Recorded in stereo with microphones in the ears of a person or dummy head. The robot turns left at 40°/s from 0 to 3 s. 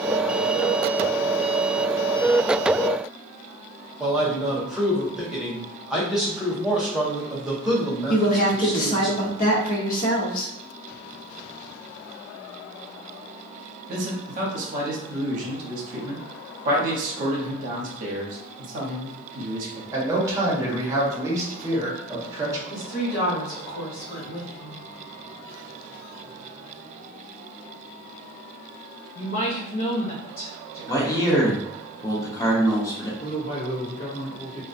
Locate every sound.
4.0 s a man speaking: 5° right (ahead or behind), 0.6 m
8.1 s a woman speaking: 50° left (ahead or behind), 1.0 m
13.9 s a man speaking: 50° right (ahead or behind), 0.9 m
19.9 s a man speaking: 20° right (ahead or behind), 1.1 m
22.7 s a woman speaking: 60° left (ahead or behind), 1.0 m
29.1 s a woman speaking: 60° left (ahead or behind), 0.9 m
30.9 s a man speaking: 20° left (ahead or behind), 1.0 m
33.2 s a man speaking: 25° left (ahead or behind), 1.3 m